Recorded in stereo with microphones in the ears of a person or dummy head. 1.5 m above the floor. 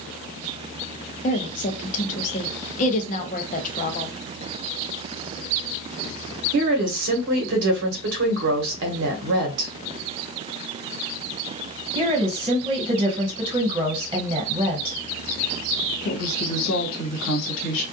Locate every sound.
1.2 s a woman speaking: 45° left (ahead or behind), 0.6 m
6.5 s a woman speaking: 65° right (ahead or behind), 1.0 m
11.9 s a woman speaking: 25° right (ahead or behind), 1.4 m
16.1 s a woman speaking: 70° left (ahead or behind), 1.1 m